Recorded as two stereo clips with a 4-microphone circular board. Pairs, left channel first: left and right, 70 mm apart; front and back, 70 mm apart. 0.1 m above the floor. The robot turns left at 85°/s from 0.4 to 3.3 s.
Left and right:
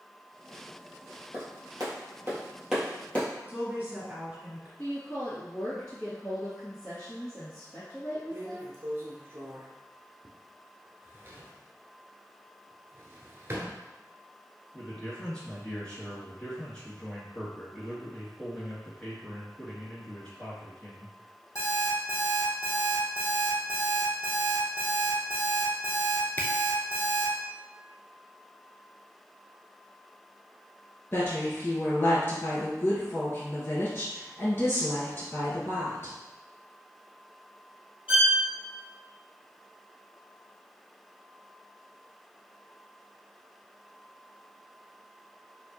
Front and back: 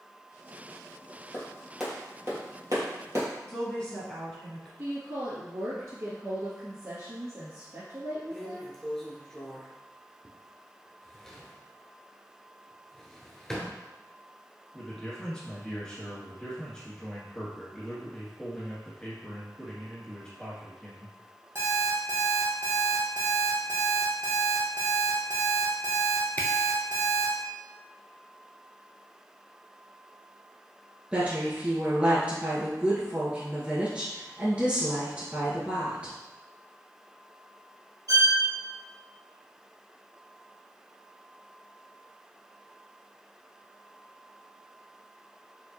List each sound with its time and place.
1.3 s a clap: 55° right, 1.7 m; by 3.2 s 145° left, 1.7 m
3.5 s a woman speaking: 60° right, 1.8 m
4.8 s a woman speaking: 145° left, 2.0 m
8.3 s a drawer: 75° right, 0.8 m
14.7 s a man speaking: 45° left, 1.5 m
21.6 s an alarm clock: 130° left, 1.8 m
26.4 s a camera shutter: 55° left, 0.7 m
31.1 s a woman speaking: 115° left, 1.4 m
38.1 s a violin: 160° right, 1.7 m